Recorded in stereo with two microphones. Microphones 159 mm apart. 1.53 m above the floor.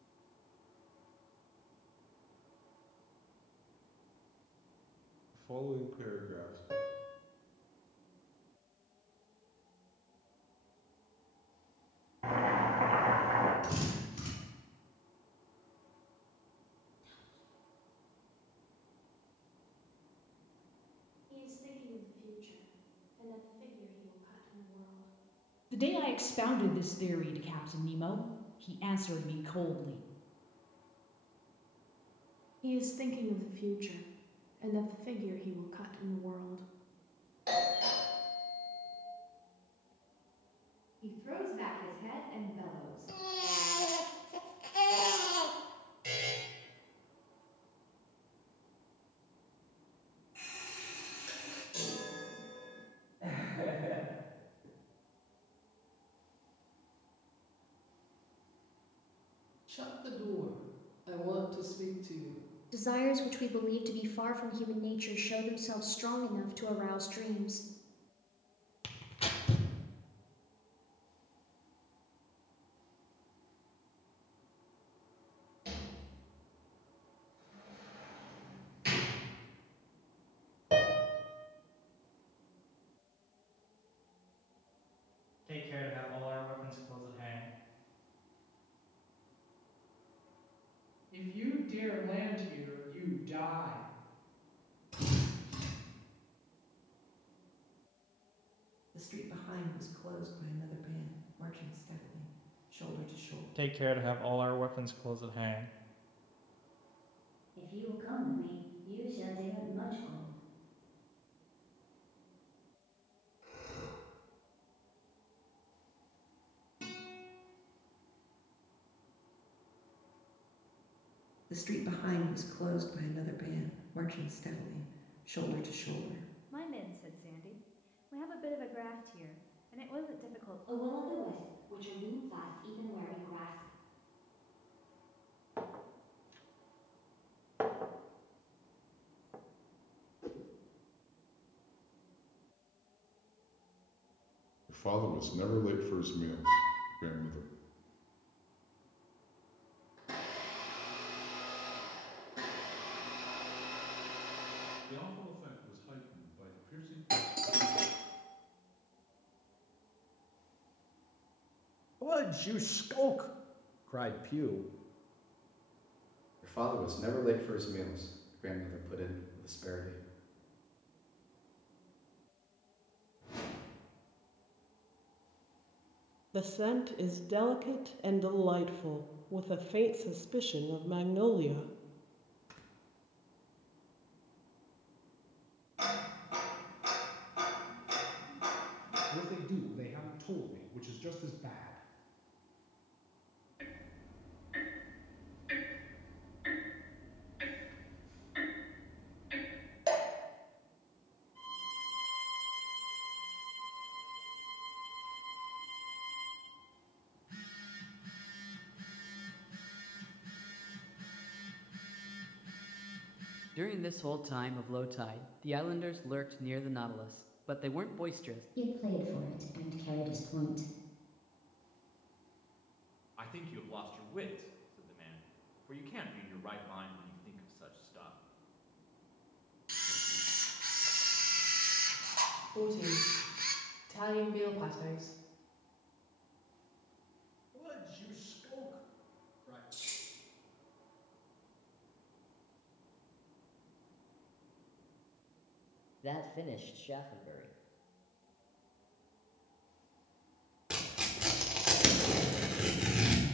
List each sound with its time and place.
5.3 s a man speaking: 20° right (ahead or behind), 1.0 m; by 6.6 s 65° right (ahead or behind), 1.5 m
6.7 s a piano: 20° right (ahead or behind), 0.9 m
12.2 s boiling: 45° right (ahead or behind), 2 m
13.6 s a drill: 55° right (ahead or behind), 3 m
17.0 s whispering: 85° left, 2 m
21.3 s a woman speaking: 50° right (ahead or behind), 5 m
25.7 s a woman speaking: 35° left (ahead or behind), 1.1 m
32.6 s a woman speaking: 60° right (ahead or behind), 1.1 m
37.5 s a doorbell: 80° right, 3.5 m
41.0 s a woman speaking: 70° right (ahead or behind), 5 m
43.1 s a baby crying: 60° left (ahead or behind), 0.8 m
46.0 s a buzzer: 70° right (ahead or behind), 3 m
50.4 s a running tap: 15° left (ahead or behind), 3 m
51.7 s a chime: 65° left (ahead or behind), 2 m
53.2 s laughter: 80° right, 4.5 m
59.7 s a woman speaking: 40° right (ahead or behind), 3 m
62.7 s a woman speaking: 65° left (ahead or behind), 1.0 m
68.8 s tearing paper: 35° left (ahead or behind), 0.9 m
75.7 s a rattle: 80° right, 1.9 m
80.7 s a piano: 50° right (ahead or behind), 1.8 m
85.5 s a man speaking: 10° right (ahead or behind), 4 m
91.1 s a woman speaking: 70° right (ahead or behind), 3.5 m
94.9 s a drill: 50° right (ahead or behind), 3.5 m
98.9 s a woman speaking: 40° right (ahead or behind), 2.5 m
103.5 s a man speaking: 30° right (ahead or behind), 0.5 m
107.6 s a woman speaking: 60° right (ahead or behind), 2.5 m
113.4 s breathing: 50° left (ahead or behind), 2.5 m
116.8 s a guitar: 55° left (ahead or behind), 1.7 m
121.5 s a woman speaking: 80° left, 1.5 m
126.5 s a woman speaking: 10° left (ahead or behind), 1.0 m
130.7 s a woman speaking: 50° right (ahead or behind), 4 m
135.6 s a clink: 15° right (ahead or behind), 0.5 m
140.2 s a whoosh: 15° left (ahead or behind), 0.7 m
144.7 s a man speaking: 50° left (ahead or behind), 1.0 m
146.4 s a flute: 25° right (ahead or behind), 2.5 m
150.0 s a blender: 20° right (ahead or behind), 3 m
154.9 s a man speaking: 55° right (ahead or behind), 2.5 m
157.1 s a doorbell: 60° right (ahead or behind), 0.5 m
162.0 s a man speaking: 15° left (ahead or behind), 0.6 m
166.4 s a man speaking: 5° right (ahead or behind), 2.5 m
173.2 s a whoosh: 25° left (ahead or behind), 1.4 m
176.3 s a woman speaking: 40° right (ahead or behind), 0.6 m
182.5 s snoring: 20° right (ahead or behind), 1.1 m
185.8 s ticking: 45° right (ahead or behind), 5 m
189.1 s a man speaking: 60° right (ahead or behind), 1.1 m
193.6 s ticking: centre (ahead or behind), 4.5 m
199.9 s dripping: 30° right (ahead or behind), 1.9 m
201.3 s a violin: 15° left (ahead or behind), 3 m
207.2 s a phone buzzing: 65° right (ahead or behind), 1.4 m
213.6 s a man speaking: 10° right (ahead or behind), 0.5 m
218.6 s a woman speaking: 75° left (ahead or behind), 1.8 m
223.2 s a man speaking: 5° left (ahead or behind), 1.3 m
229.7 s a camera shutter: 65° right (ahead or behind), 0.9 m
232.6 s a woman speaking: 30° left (ahead or behind), 2.5 m
237.5 s a man speaking: centre (ahead or behind), 3 m
239.7 s keys jangling: 25° right (ahead or behind), 3.5 m
246.0 s a man speaking: 45° left (ahead or behind), 0.8 m
250.7 s tearing paper: 5° right (ahead or behind), 1.3 m